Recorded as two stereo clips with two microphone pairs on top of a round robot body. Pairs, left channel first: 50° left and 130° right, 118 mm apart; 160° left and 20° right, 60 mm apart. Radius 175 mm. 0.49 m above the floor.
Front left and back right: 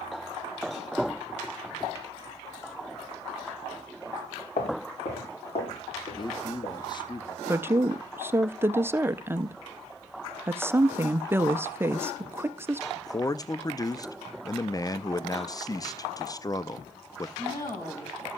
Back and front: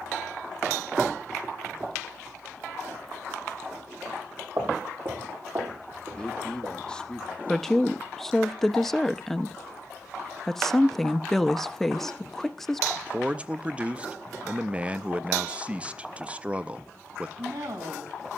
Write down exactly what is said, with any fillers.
But you served the dessert, and at something in Billy's face, the quick as cords were produced, and the man who had now ceased to struggle. With no.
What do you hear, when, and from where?
4.6 s footsteps: 25° left, 8 m; by 6.8 s 20° left, 9 m
6.2 s a man speaking: 90° left, 1.3 m
7.5 s a woman speaking: 115° right, 0.8 m
13.0 s a man speaking: 20° left, 0.7 m
17.4 s a woman speaking: 5° right, 5 m